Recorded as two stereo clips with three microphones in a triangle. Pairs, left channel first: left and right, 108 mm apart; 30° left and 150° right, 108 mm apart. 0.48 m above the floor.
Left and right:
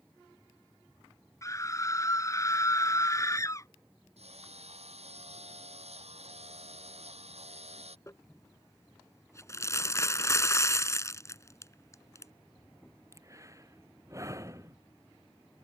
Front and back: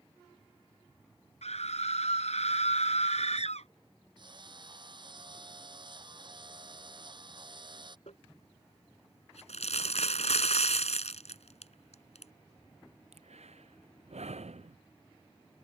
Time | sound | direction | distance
1.4 | a scream | 30° left | ?
4.2 | hammering | 105° right | ?
8.1 | crumpling | 30° left | ?
13.1 | breathing | 150° right | ?